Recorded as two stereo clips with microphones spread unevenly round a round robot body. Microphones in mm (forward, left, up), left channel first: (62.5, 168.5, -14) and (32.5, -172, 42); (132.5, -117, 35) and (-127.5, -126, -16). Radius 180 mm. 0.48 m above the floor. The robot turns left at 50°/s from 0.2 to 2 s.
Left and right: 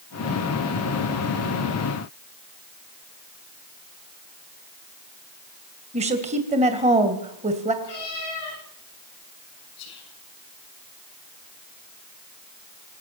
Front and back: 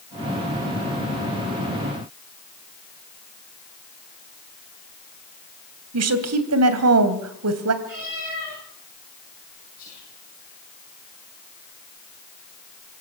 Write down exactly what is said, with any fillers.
You shall keep them at home with le-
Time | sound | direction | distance
5.9 | a woman speaking | 170° right | 2.5 m
7.8 | a cat meowing | 125° left | 9.5 m
9.8 | whispering | 70° left | 6 m